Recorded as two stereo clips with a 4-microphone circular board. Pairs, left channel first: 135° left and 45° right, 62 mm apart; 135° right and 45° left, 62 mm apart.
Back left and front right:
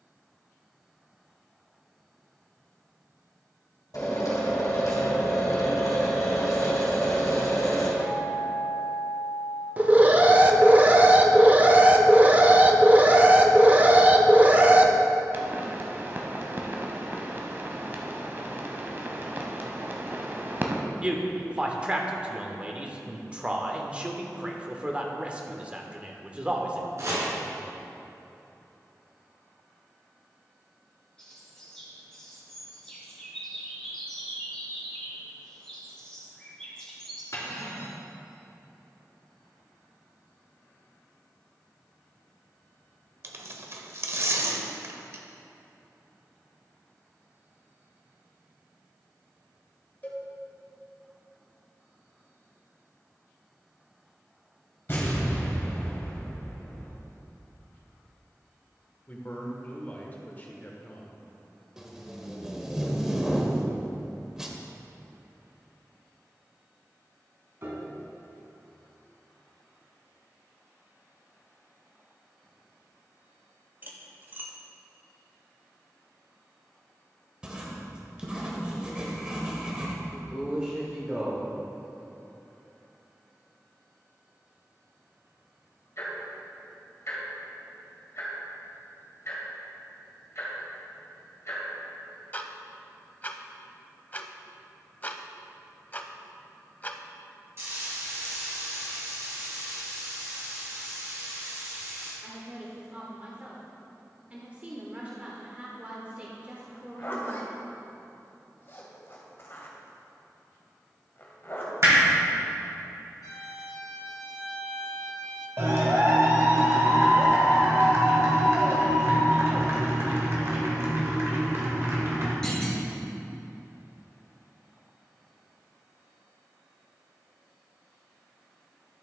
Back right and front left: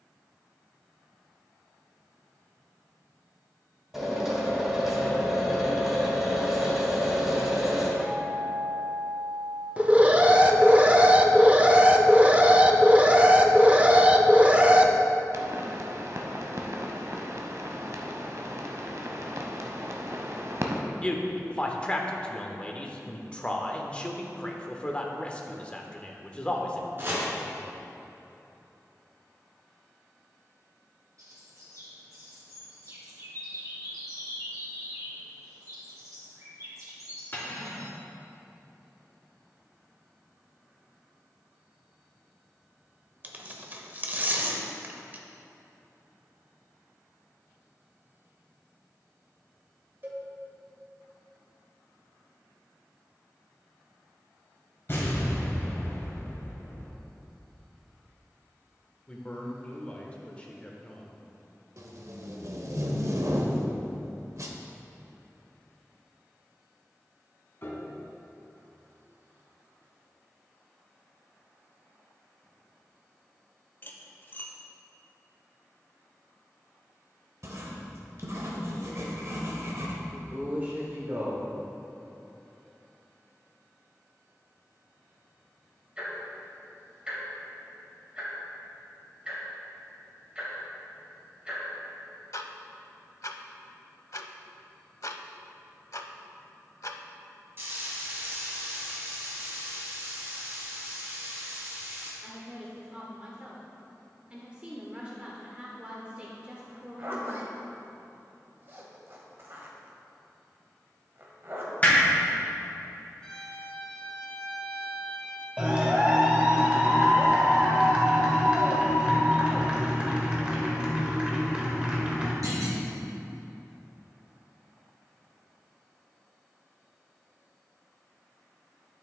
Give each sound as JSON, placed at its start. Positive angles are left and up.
{"t": 3.9, "sound": "a drill", "azimuth_deg": 125, "distance_m": 3.0}
{"t": 8.0, "sound": "a guitar", "azimuth_deg": 140, "distance_m": 1.6}
{"t": 9.8, "sound": "an alarm", "azimuth_deg": -5, "distance_m": 0.5}
{"t": 15.3, "sound": "a pop", "azimuth_deg": 10, "distance_m": 0.7}
{"t": 21.0, "sound": "a man speaking", "azimuth_deg": -90, "distance_m": 0.8}
{"t": 27.0, "sound": "chopping", "azimuth_deg": -5, "distance_m": 2.0}
{"t": 31.2, "sound": "a bird", "azimuth_deg": 60, "distance_m": 3.0}
{"t": 37.3, "sound": "cutlery clinking", "azimuth_deg": 170, "distance_m": 3.0}
{"t": 43.2, "sound": "tearing paper", "azimuth_deg": -10, "distance_m": 0.8}
{"t": 50.0, "sound": "a cowbell", "azimuth_deg": 85, "distance_m": 1.4}
{"t": 54.9, "sound": "an explosion", "azimuth_deg": 180, "distance_m": 2.5}
{"t": 59.1, "sound": "a man speaking", "azimuth_deg": 170, "distance_m": 1.1}
{"t": 61.8, "sound": "tape being pulled", "azimuth_deg": 35, "distance_m": 0.9}
{"t": 67.6, "sound": "a piano", "azimuth_deg": -90, "distance_m": 1.6}
{"t": 73.8, "sound": "cutlery clinking", "azimuth_deg": -90, "distance_m": 0.9}
{"t": 77.4, "sound": "writing", "azimuth_deg": 25, "distance_m": 1.4}
{"t": 80.1, "sound": "a man speaking", "azimuth_deg": 15, "distance_m": 1.1}
{"t": 86.0, "sound": "ticking", "azimuth_deg": 115, "distance_m": 2.5}
{"t": 92.3, "sound": "ticking", "azimuth_deg": -165, "distance_m": 0.5}
{"t": 97.6, "sound": "frying", "azimuth_deg": 0, "distance_m": 2.0}
{"t": 102.2, "sound": "a woman speaking", "azimuth_deg": -5, "distance_m": 0.9}
{"t": 106.7, "sound": "a zipper", "azimuth_deg": 90, "distance_m": 1.3}
{"t": 111.8, "sound": "hammering", "azimuth_deg": -70, "distance_m": 2.5}
{"t": 113.2, "sound": "a violin", "azimuth_deg": 150, "distance_m": 1.8}
{"t": 115.6, "sound": "a clap", "azimuth_deg": -20, "distance_m": 1.6}
{"t": 122.4, "sound": "a clunk", "azimuth_deg": 55, "distance_m": 3.0}